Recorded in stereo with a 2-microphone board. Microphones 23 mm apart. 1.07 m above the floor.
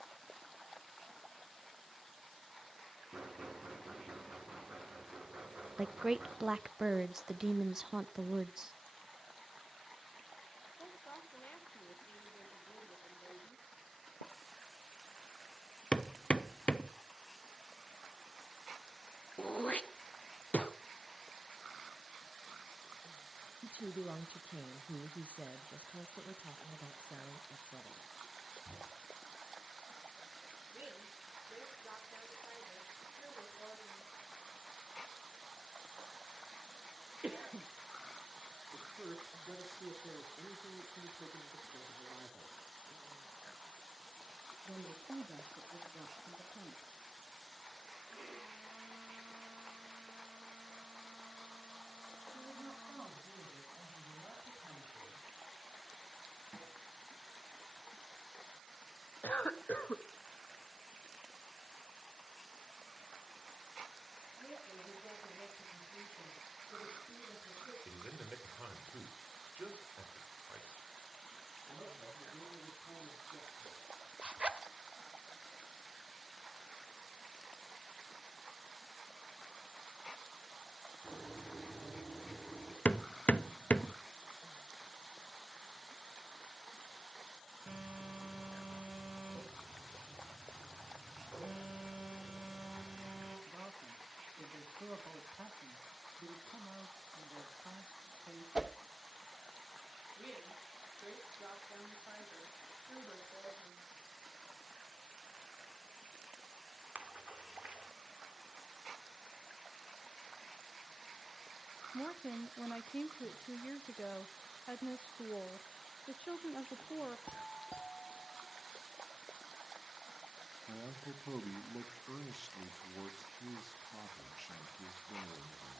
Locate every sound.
3.1 s knocking: 90° right, 9.5 m
5.8 s a woman speaking: 25° right (ahead or behind), 0.5 m
10.8 s a woman speaking: 80° left, 1.7 m
15.9 s hammering: 40° left (ahead or behind), 1.1 m
19.4 s throat clearing: 55° left (ahead or behind), 1.0 m
23.6 s a woman speaking: 60° right (ahead or behind), 0.9 m
28.6 s knocking: centre (ahead or behind), 3.5 m
30.7 s a woman speaking: 80° right, 9.5 m
37.2 s a cough: 55° right (ahead or behind), 1.6 m
38.7 s a man speaking: 10° right (ahead or behind), 2.0 m
44.6 s a woman speaking: 75° right (ahead or behind), 2 m
48.1 s a violin: 65° right (ahead or behind), 9.5 m
52.3 s a woman speaking: 25° right (ahead or behind), 5 m
56.5 s a snare drum: 70° right (ahead or behind), 7.5 m
59.2 s a cough: 75° left (ahead or behind), 1.4 m
64.3 s a woman speaking: 90° right, 9 m
67.8 s a man speaking: 75° right (ahead or behind), 3.5 m
71.7 s a man speaking: 80° right, 9.5 m
74.2 s a zipper: 50° right (ahead or behind), 1.0 m
81.0 s boiling: 20° right (ahead or behind), 7.5 m
82.8 s hammering: 65° left (ahead or behind), 0.8 m
87.7 s a phone buzzing: 55° right (ahead or behind), 5.5 m
93.5 s a man speaking: 70° right (ahead or behind), 2.5 m
98.5 s a whoosh: 30° right (ahead or behind), 0.8 m
100.2 s a woman speaking: 70° right (ahead or behind), 6 m
107.0 s a splash: 65° right (ahead or behind), 2 m
111.9 s a woman speaking: 50° left (ahead or behind), 0.5 m
117.3 s a doorbell: 40° left (ahead or behind), 3 m
120.7 s a man speaking: 10° left (ahead or behind), 1.6 m